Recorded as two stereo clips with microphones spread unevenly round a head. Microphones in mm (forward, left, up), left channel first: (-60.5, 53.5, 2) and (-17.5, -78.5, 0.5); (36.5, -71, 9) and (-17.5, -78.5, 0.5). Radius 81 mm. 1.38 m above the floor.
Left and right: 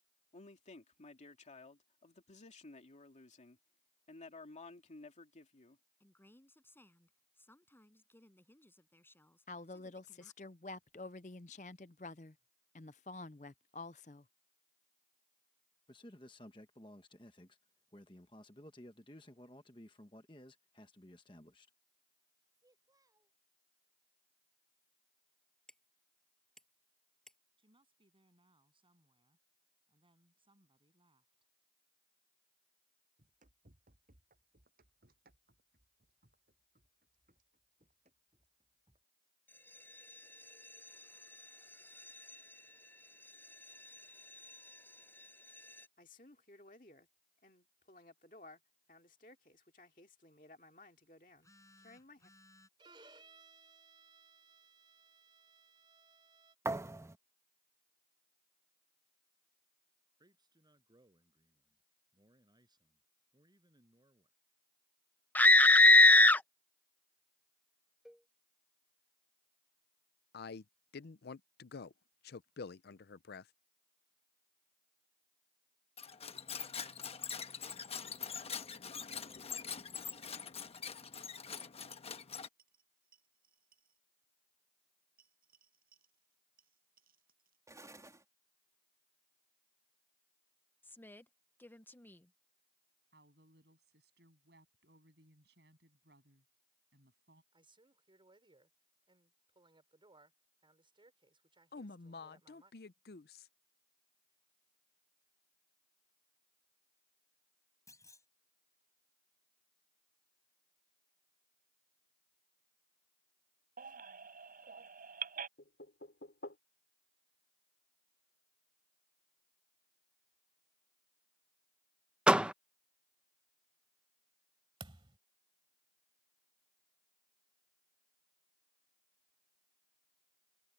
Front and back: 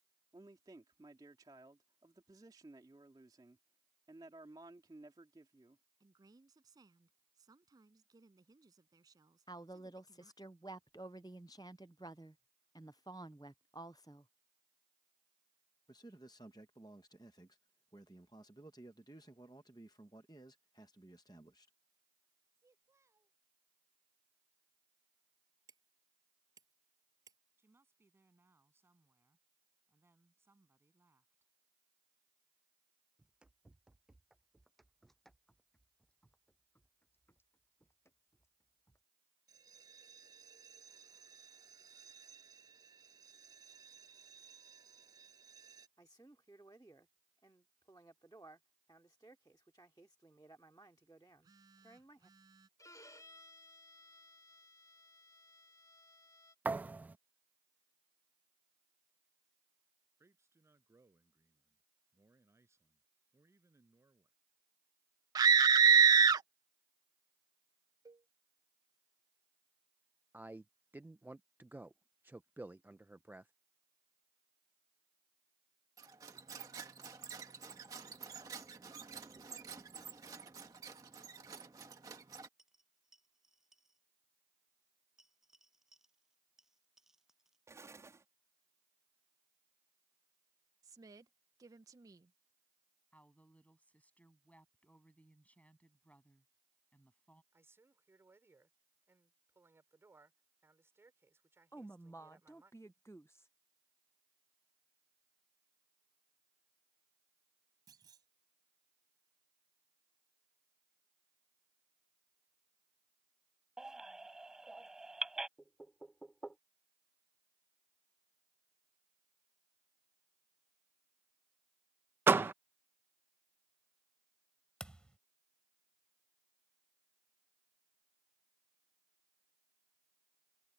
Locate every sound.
0.3 s a man speaking: 145° left
6.0 s a woman speaking: straight behind
9.5 s a woman speaking: 60° left
15.9 s a man speaking: 45° left
22.6 s a child speaking: 135° right
25.7 s hammering: 165° right
27.6 s a woman speaking: 125° right
33.2 s running footsteps: 100° right; by 39.1 s 10° right
39.5 s a bell: 175° right
46.0 s a man speaking: 60° left
51.3 s a phone buzzing: 175° left
52.8 s a violin: 5° right
56.6 s a thud: 125° right
60.2 s a man speaking: 135° right
65.3 s a scream: 175° right
68.0 s a cowbell: 160° right
70.3 s a man speaking: 110° left
76.0 s cutlery clinking: 145° left
82.6 s a dropped coin: 90° right
87.7 s an explosion: 140° right
90.8 s a woman speaking: 175° right
93.1 s a woman speaking: 55° right
97.5 s a man speaking: 125° right
101.7 s a woman speaking: 80° left
107.9 s a clunk: 175° left
113.8 s a baby crying: 90° right
115.6 s knocking: 90° left
122.3 s a door slam: 150° right
124.8 s a thud: 40° right